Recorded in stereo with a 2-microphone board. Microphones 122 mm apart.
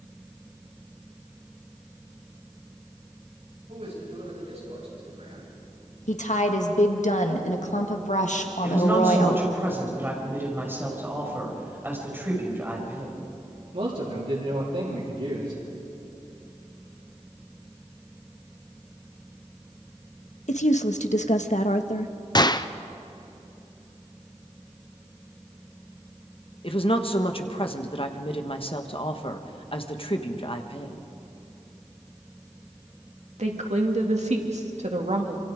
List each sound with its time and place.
3.7 s a man speaking: 60° right (ahead or behind), 10 m; by 5.5 s 55° right (ahead or behind), 10.5 m
6.1 s a woman speaking: 75° left (ahead or behind), 1.8 m
8.6 s a woman speaking: 15° right (ahead or behind), 5.5 m
13.7 s a man speaking: 65° right (ahead or behind), 3.5 m
20.5 s a woman speaking: 70° left (ahead or behind), 1.2 m
22.4 s a gunshot: 35° left (ahead or behind), 0.6 m
26.6 s a woman speaking: 45° left (ahead or behind), 1.5 m
33.4 s a woman speaking: 65° right (ahead or behind), 2.5 m